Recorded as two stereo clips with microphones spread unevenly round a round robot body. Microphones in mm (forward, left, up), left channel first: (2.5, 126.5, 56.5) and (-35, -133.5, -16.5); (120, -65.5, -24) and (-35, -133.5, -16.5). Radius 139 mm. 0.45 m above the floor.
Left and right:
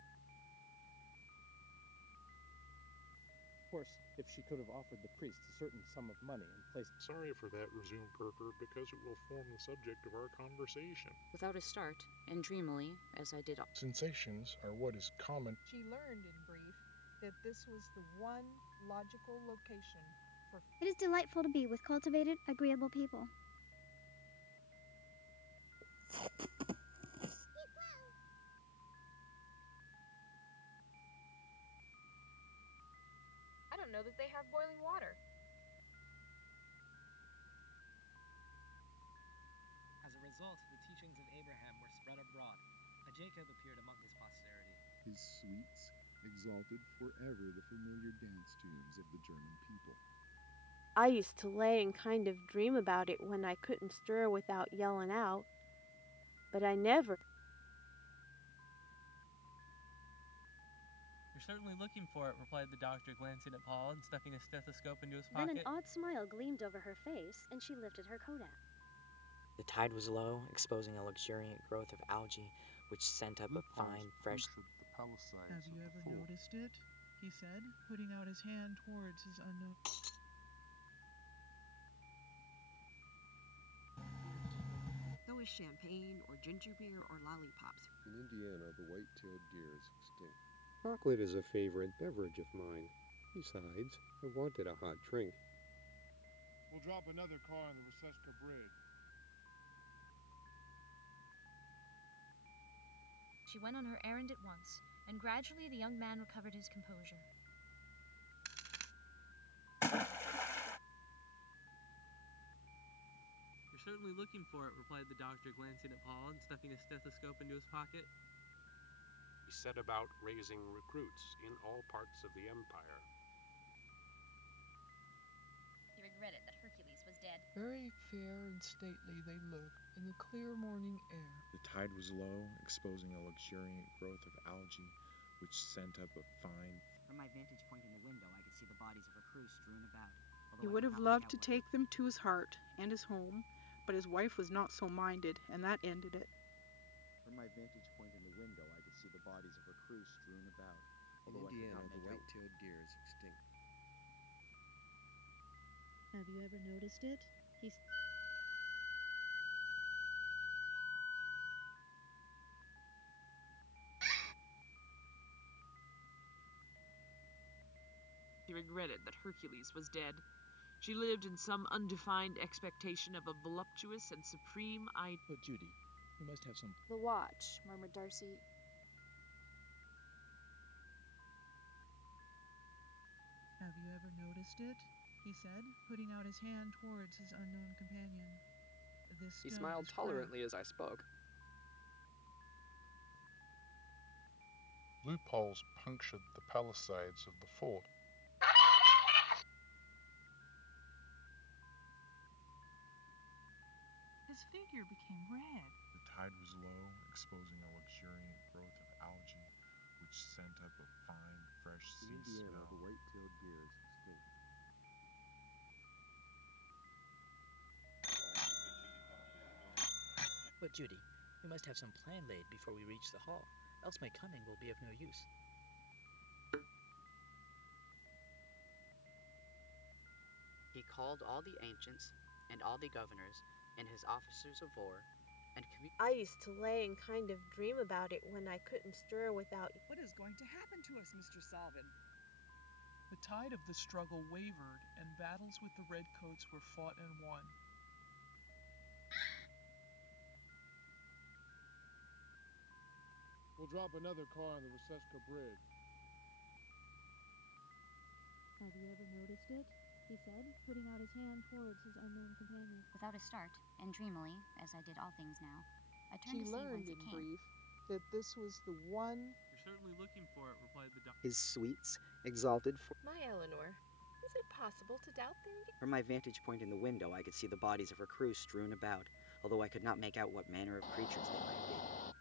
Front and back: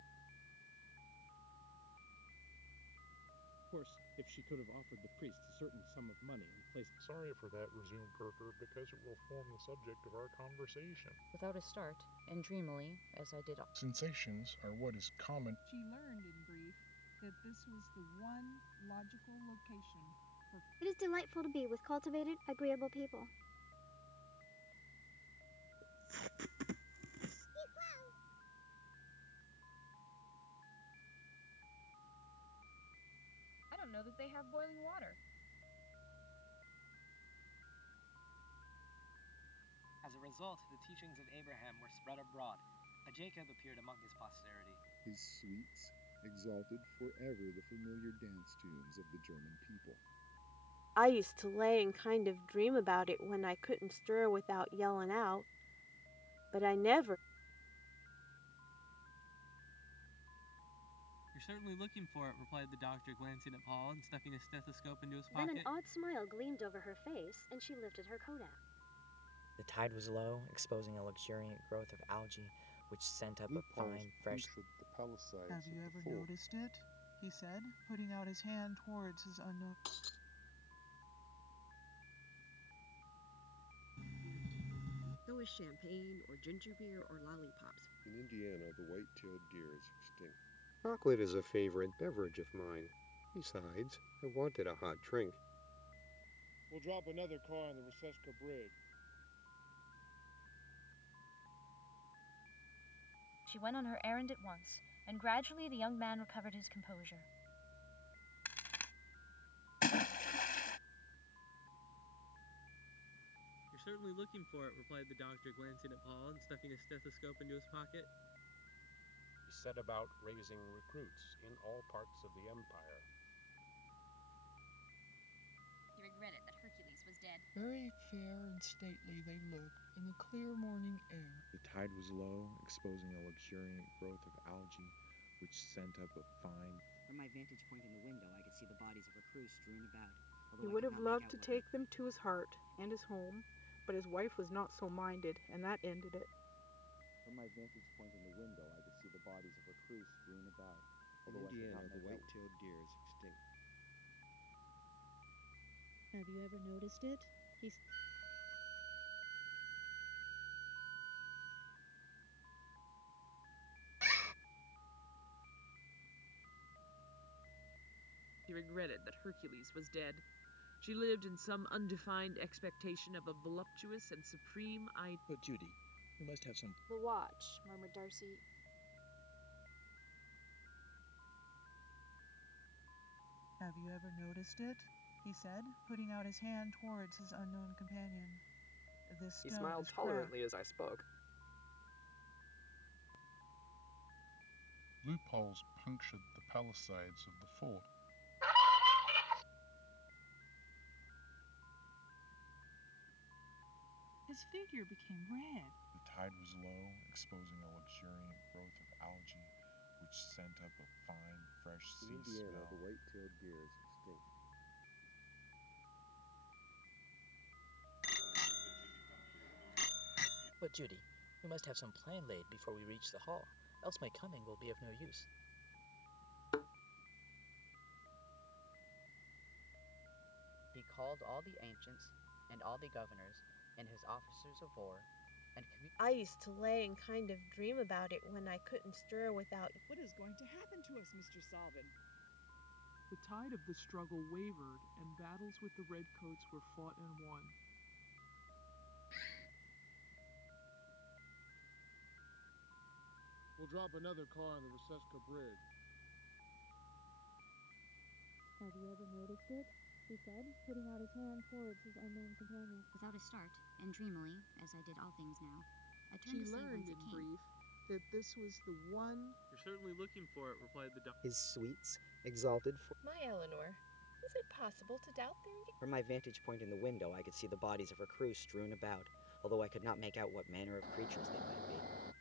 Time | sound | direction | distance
3.7 | a man speaking | 175° right | ?
7.0 | a man speaking | 140° left | ?
11.3 | a woman speaking | 135° left | ?
13.8 | a man speaking | 155° right | ?
15.7 | a woman speaking | 80° left | ?
20.8 | a woman speaking | 120° left | ?
25.8 | tape being pulled | 170° right | ?
27.6 | a child speaking | 30° right | ?
33.7 | a woman speaking | 70° left | ?
40.0 | a man speaking | 60° right | ?
45.0 | a man speaking | 130° right | ?
51.0 | a woman speaking | 85° right | ?
61.3 | a man speaking | 35° left | ?
65.3 | a woman speaking | 45° right | ?
69.6 | a man speaking | 160° left | ?
73.5 | a man speaking | 115° right | ?
75.5 | a woman speaking | 45° right | ?
79.8 | breaking glass | 45° left | ?
84.0 | an alarm clock | 170° left | ?
85.3 | a woman speaking | 50° left | ?
88.0 | a man speaking | 20° right | ?
90.8 | a man speaking | 65° right | ?
96.7 | a man speaking | 110° right | ?
103.5 | a woman speaking | 55° right | ?
108.5 | a crack | 55° right | ?
109.8 | a splash | 5° right | ?
113.7 | a man speaking | 40° left | ?
119.5 | a man speaking | 80° left | ?
126.0 | a woman speaking | 155° right | ?
127.5 | a woman speaking | 15° right | ?
131.5 | a man speaking | 150° left | ?
137.1 | a man speaking | 125° right | ?
140.6 | a woman speaking | 85° left | ?
147.2 | a man speaking | 130° left | ?
151.3 | a man speaking | 50° left | ?
156.1 | a woman speaking | 145° right | ?
157.9 | a flute | 145° right | ?
164.0 | a bird | 80° right | ?
168.5 | a woman speaking | 165° left | ?
175.3 | a man speaking | 30° right | ?
176.9 | a woman speaking | 175° right | ?
183.6 | a woman speaking | 50° right | ?
189.4 | a man speaking | 35° right | ?
195.0 | a man speaking | 175° left | ?
198.4 | a scream | 135° left | ?
204.3 | a woman speaking | 110° right | ?
205.9 | a man speaking | 130° right | ?
212.0 | a man speaking | 130° right | ?
218.0 | a bicycle bell | 5° left | ?
220.6 | a man speaking | 100° right | ?
226.5 | a thud | 45° right | ?
230.7 | a man speaking | 135° left | ?
236.0 | a woman speaking | 20° left | ?
239.9 | a woman speaking | 55° left | ?
243.1 | a woman speaking | 120° left | ?
249.1 | a bird | 70° left | ?
253.6 | a man speaking | 155° right | ?
258.6 | a woman speaking | 120° left | ?
262.9 | a woman speaking | 170° left | ?
266.3 | a woman speaking | 175° right | ?
269.5 | a man speaking | 75° right | ?
271.2 | a man speaking | 170° right | ?
273.0 | a woman speaking | 135° right | ?
275.8 | a man speaking | 35° left | ?
280.8 | a shout | 145° left | ?